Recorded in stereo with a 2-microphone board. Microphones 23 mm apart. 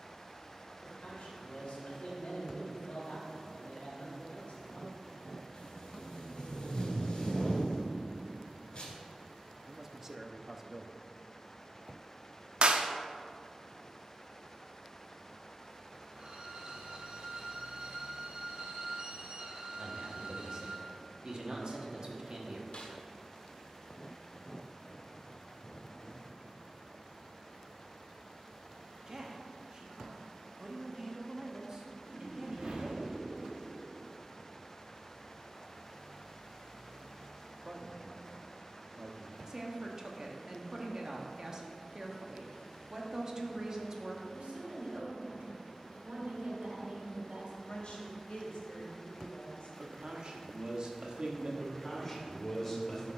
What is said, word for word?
must consider every possibility. These are not sentiments which can be erased. Jack, what do you intend over my lips? Sanford took it and, putting it up, asked carefully what those two reasons were. One thing that the best friendship is for Bokashi was, I think that Bokashi was a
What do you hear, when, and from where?
0.8 s a man speaking: 70° left (ahead or behind), 2.5 m
5.5 s tape being pulled: 40° left (ahead or behind), 1.9 m
9.7 s a man speaking: 15° right (ahead or behind), 0.5 m
12.6 s a clap: 50° right (ahead or behind), 0.6 m
16.1 s a violin: 35° right (ahead or behind), 0.9 m
19.8 s a man speaking: 35° right (ahead or behind), 1.3 m
22.7 s a snare drum: 60° left (ahead or behind), 1.2 m
29.1 s a man speaking: 30° right (ahead or behind), 0.9 m
32.0 s a whoosh: 40° right (ahead or behind), 1.2 m
37.6 s a man speaking: 35° right (ahead or behind), 0.8 m
39.5 s a woman speaking: 25° right (ahead or behind), 1.0 m
44.2 s a woman speaking: 65° right (ahead or behind), 2.5 m
47.7 s a woman speaking: 50° left (ahead or behind), 2 m
49.8 s a man speaking: 40° right (ahead or behind), 1.2 m
51.6 s a man speaking: 15° left (ahead or behind), 2 m